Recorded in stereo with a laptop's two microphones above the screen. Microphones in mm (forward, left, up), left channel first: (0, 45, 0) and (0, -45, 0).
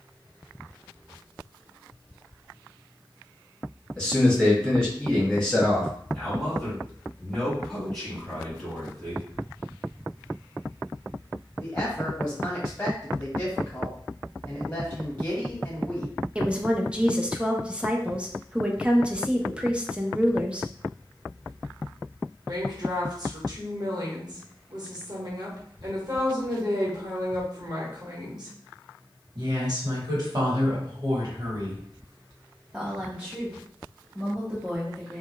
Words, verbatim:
As soon as they had finished eating, they set off. Now, Mother, no poaching, cried Dorothy. The effort was unexpectedly difficult, and it left him giddy and weak. It was one of Jesus' twelve disciples who had come to see the priests and rulers. Bank drafts for two millions was his summing up, and a thousand a day piling up for my claims. Yes, my good father abhorred hurry. All untrue, mumbled the boy with a grin.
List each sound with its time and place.
4.0 s a man speaking: 10° left (ahead or behind), 1.7 m
6.1 s a man speaking: 5° left (ahead or behind), 1.9 m
11.6 s a woman speaking: 15° left (ahead or behind), 1.5 m
16.4 s a woman speaking: 15° right (ahead or behind), 0.7 m
22.5 s a woman speaking: 50° right (ahead or behind), 1.2 m
29.4 s a woman speaking: 50° right (ahead or behind), 1.1 m
32.7 s a woman speaking: 15° right (ahead or behind), 0.7 m